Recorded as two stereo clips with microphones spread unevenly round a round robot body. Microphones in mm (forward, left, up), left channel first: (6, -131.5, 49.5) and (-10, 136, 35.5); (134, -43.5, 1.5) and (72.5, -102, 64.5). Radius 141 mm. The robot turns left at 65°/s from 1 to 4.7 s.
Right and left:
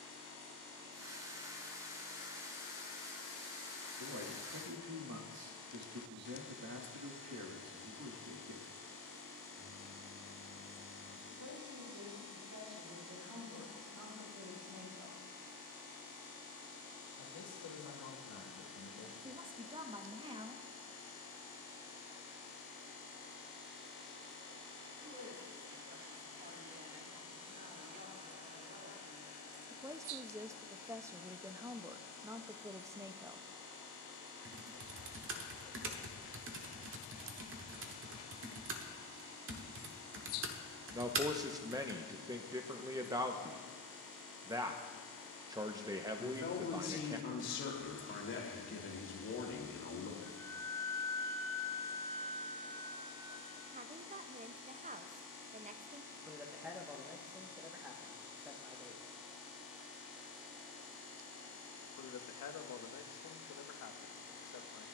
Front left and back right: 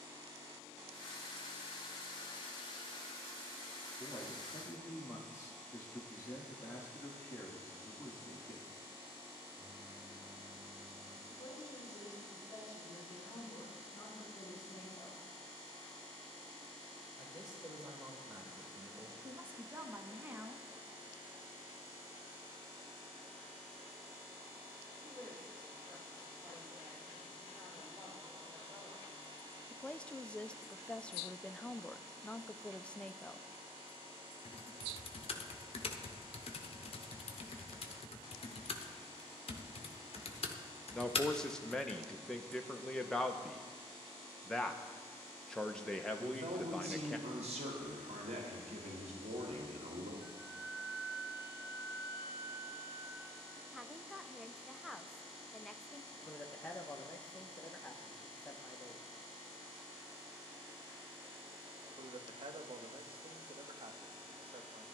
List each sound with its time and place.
4.0 s a man speaking: 125° left, 1.7 m; by 8.7 s 75° left, 1.7 m
9.6 s a microwave: 165° left, 4.5 m
11.3 s a woman speaking: 75° left, 6.5 m
17.2 s a man speaking: 85° right, 2.5 m
19.2 s a woman speaking: 65° left, 0.9 m
25.0 s a woman speaking: 150° left, 5 m
29.7 s a woman speaking: 20° left, 0.5 m
34.5 s typing on a keyboard: 45° left, 1.0 m
40.9 s a man speaking: 25° left, 0.8 m
46.2 s a man speaking: 130° right, 2.5 m
50.2 s a flute: 110° right, 3 m
53.7 s a woman speaking: 50° left, 0.5 m
56.1 s a man speaking: 10° left, 1.1 m
61.8 s a man speaking: 95° right, 1.3 m